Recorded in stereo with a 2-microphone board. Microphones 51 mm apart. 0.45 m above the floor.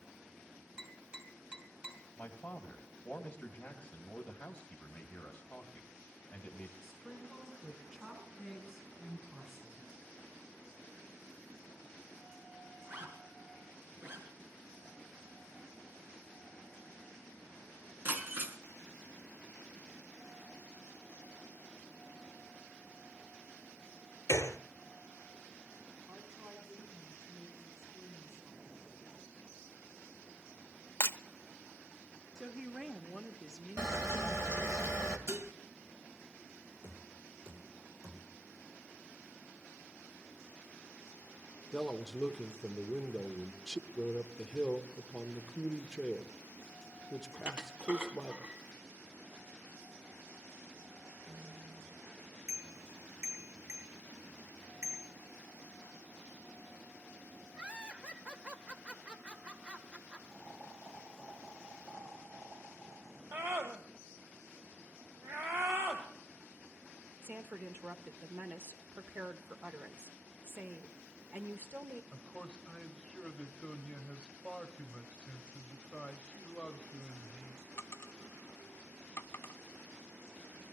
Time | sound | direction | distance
0.8 | tapping | 20° right (ahead or behind) | 3 m
2.2 | a man speaking | 20° left (ahead or behind) | 2.5 m
6.8 | a woman speaking | 5° right (ahead or behind) | 4 m
12.8 | a zipper | 50° right (ahead or behind) | 6 m
18.1 | breaking glass | 40° right (ahead or behind) | 2.0 m
24.3 | a gunshot | 75° left (ahead or behind) | 1.7 m
26.1 | a woman speaking | 65° right (ahead or behind) | 2.5 m
31.0 | breaking glass | 55° left (ahead or behind) | 0.8 m
32.4 | a woman speaking | 10° right (ahead or behind) | 1.1 m
33.8 | a camera shutter | 60° right (ahead or behind) | 2 m
35.3 | dishes clattering | 75° right (ahead or behind) | 1.6 m
36.8 | knocking | 75° right (ahead or behind) | 8 m
41.7 | a man speaking | 5° left (ahead or behind) | 1.0 m
47.3 | dishes clattering | 25° right (ahead or behind) | 2 m
51.3 | a bicycle bell | 70° right (ahead or behind) | 6 m
57.5 | laughter | 20° right (ahead or behind) | 1.7 m
60.3 | boiling | 55° right (ahead or behind) | 8 m
63.3 | a scream | 65° right (ahead or behind) | 1.8 m
67.2 | a woman speaking | 45° right (ahead or behind) | 0.9 m
72.1 | a man speaking | 15° left (ahead or behind) | 1.2 m
77.8 | a dropped coin | 55° left (ahead or behind) | 0.5 m